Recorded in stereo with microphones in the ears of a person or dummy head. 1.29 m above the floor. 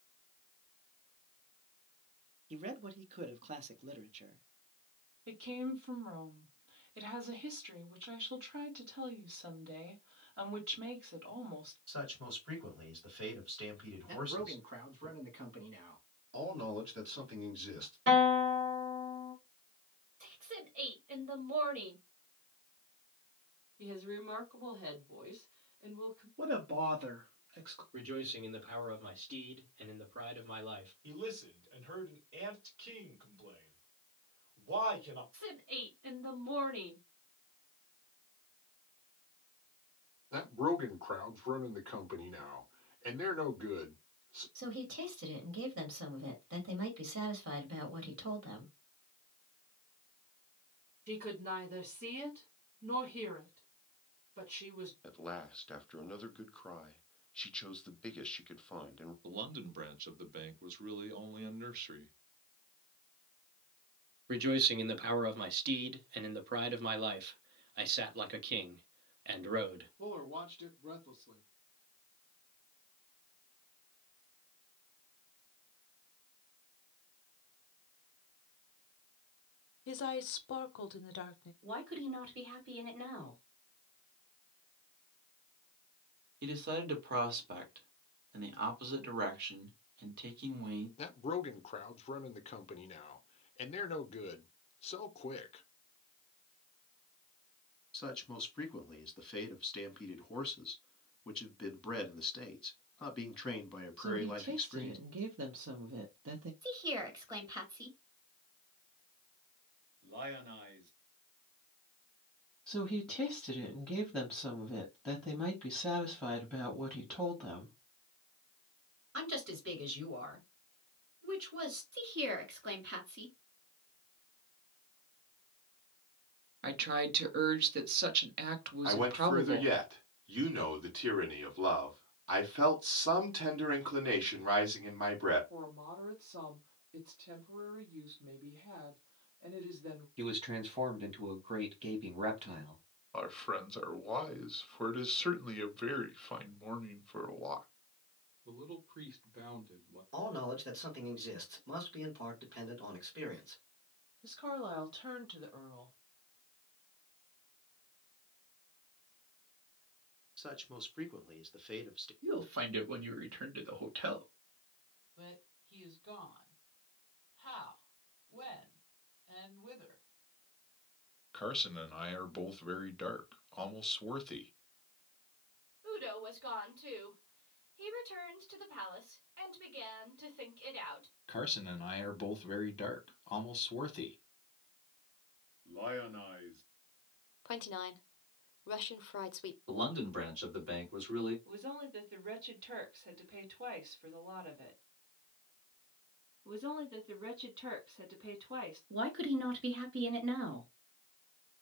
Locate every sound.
2.5 s a man speaking: 40° right (ahead or behind), 0.5 m
5.3 s a woman speaking: 70° right (ahead or behind), 1.3 m
11.9 s a man speaking: 80° right, 2 m
14.1 s a man speaking: 45° right (ahead or behind), 1.5 m
16.3 s a man speaking: 80° right, 2 m
18.1 s a guitar: 55° right (ahead or behind), 1.6 m
20.2 s a woman speaking: 45° right (ahead or behind), 1.0 m
23.8 s a woman speaking: 60° right (ahead or behind), 2 m
26.4 s a woman speaking: 65° right (ahead or behind), 0.8 m
27.9 s a man speaking: 45° right (ahead or behind), 2.0 m
31.0 s a man speaking: 65° right (ahead or behind), 2 m
35.3 s a woman speaking: 85° right, 1.4 m
40.3 s a man speaking: 80° right, 1.9 m
44.5 s a woman speaking: 80° right, 1.5 m
51.1 s a woman speaking: 50° right (ahead or behind), 2 m
55.0 s a man speaking: 5° left (ahead or behind), 0.7 m
59.2 s a man speaking: 50° right (ahead or behind), 0.7 m
64.3 s a man speaking: 55° right (ahead or behind), 0.7 m
70.0 s a man speaking: 45° right (ahead or behind), 1.9 m
79.9 s a woman speaking: 70° left (ahead or behind), 0.6 m
81.6 s a woman speaking: 70° right (ahead or behind), 2 m
86.4 s a man speaking: 55° right (ahead or behind), 1.1 m
91.0 s a man speaking: 35° left (ahead or behind), 0.6 m
97.9 s a man speaking: 10° left (ahead or behind), 0.9 m
104.0 s a woman speaking: 75° right (ahead or behind), 0.6 m
106.6 s a woman speaking: 20° right (ahead or behind), 1.2 m
110.0 s a man speaking: 55° right (ahead or behind), 1.2 m
112.7 s a woman speaking: 20° right (ahead or behind), 0.8 m
119.1 s a woman speaking: 85° right, 2 m
121.9 s a woman speaking: 60° right (ahead or behind), 1.1 m
126.6 s a woman speaking: 55° right (ahead or behind), 0.8 m
128.8 s a man speaking: 75° right (ahead or behind), 1.4 m
135.5 s a woman speaking: 70° right (ahead or behind), 1.1 m
140.2 s a man speaking: 35° right (ahead or behind), 1.1 m
143.1 s a man speaking: 5° left (ahead or behind), 0.7 m
148.4 s a man speaking: 50° right (ahead or behind), 0.9 m
150.1 s a man speaking: 60° right (ahead or behind), 1.3 m
154.2 s a woman speaking: 25° right (ahead or behind), 0.7 m
160.4 s a man speaking: 5° right (ahead or behind), 0.5 m
162.2 s a man speaking: 85° right, 0.7 m
165.2 s a woman speaking: 80° right, 2 m
171.3 s a man speaking: 5° left (ahead or behind), 0.7 m
175.8 s a woman speaking: 65° right (ahead or behind), 2.0 m
181.3 s a man speaking: 25° left (ahead or behind), 0.7 m
185.7 s a man speaking: 75° right (ahead or behind), 1.1 m
187.4 s a woman speaking: 80° left, 0.5 m
189.7 s a man speaking: 80° right, 1.8 m
191.4 s a woman speaking: 55° right (ahead or behind), 1.1 m
196.4 s a woman speaking: 25° right (ahead or behind), 1.1 m
198.9 s a woman speaking: 60° right (ahead or behind), 0.8 m